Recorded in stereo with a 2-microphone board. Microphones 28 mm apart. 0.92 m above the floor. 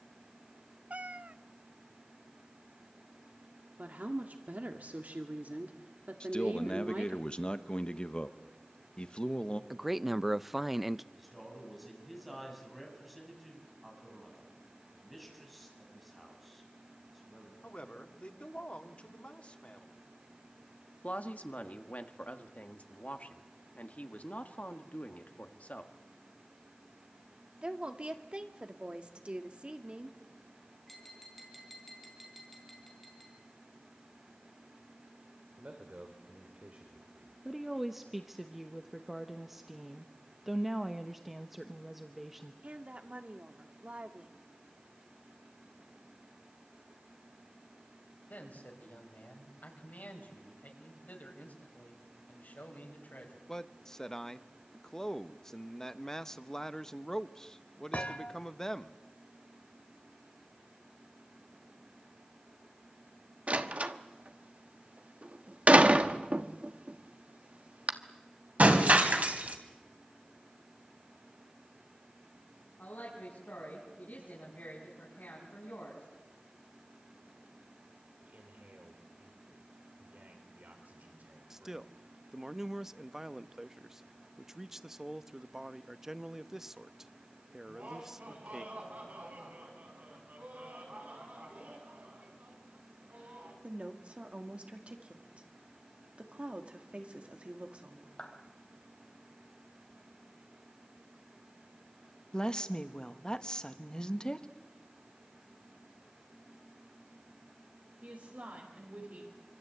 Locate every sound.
0.9 s a cat meowing: 55° right (ahead or behind), 0.7 m
3.8 s a woman speaking: 70° right (ahead or behind), 1.7 m
6.2 s a man speaking: 35° left (ahead or behind), 0.9 m
9.7 s a man speaking: 5° right (ahead or behind), 0.5 m
11.1 s a man speaking: centre (ahead or behind), 6.5 m
17.6 s a man speaking: 45° left (ahead or behind), 1.9 m
21.0 s a woman speaking: 60° left (ahead or behind), 1.7 m
27.6 s a woman speaking: 40° right (ahead or behind), 1.7 m
30.9 s tapping: 5° left (ahead or behind), 4 m
35.6 s a man speaking: 60° right (ahead or behind), 3 m
37.5 s a woman speaking: 10° right (ahead or behind), 1.0 m
42.6 s a woman speaking: 55° right (ahead or behind), 1.6 m
48.3 s a man speaking: 85° left, 5 m
53.5 s a man speaking: 20° left (ahead or behind), 0.9 m
57.9 s a thud: 60° left (ahead or behind), 1.9 m
63.5 s a door slam: 55° right (ahead or behind), 1.2 m
68.6 s breaking glass: 65° right (ahead or behind), 3 m
72.8 s a woman speaking: 85° left, 6.5 m
78.2 s a man speaking: 80° right, 3.5 m
81.5 s a man speaking: 15° right (ahead or behind), 0.8 m
87.7 s laughter: 80° right, 8.5 m
93.6 s a woman speaking: 45° right (ahead or behind), 2 m
98.2 s a clap: 30° left (ahead or behind), 3 m
102.3 s a woman speaking: 30° left (ahead or behind), 1.3 m
108.0 s a woman speaking: 80° right, 5 m